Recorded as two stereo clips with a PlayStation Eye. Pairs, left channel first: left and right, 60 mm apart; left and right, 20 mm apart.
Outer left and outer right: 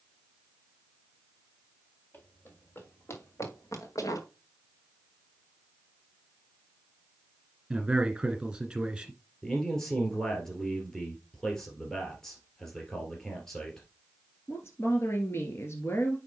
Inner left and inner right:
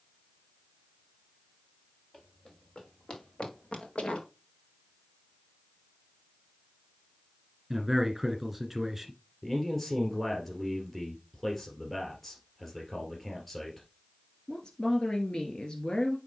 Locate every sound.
2.1 s running footsteps: 35° left (ahead or behind), 4 m; by 4.3 s 85° left, 1.9 m
7.7 s a man speaking: 15° right (ahead or behind), 1.8 m
9.4 s a man speaking: 10° left (ahead or behind), 2 m
14.5 s a woman speaking: 45° left (ahead or behind), 1.7 m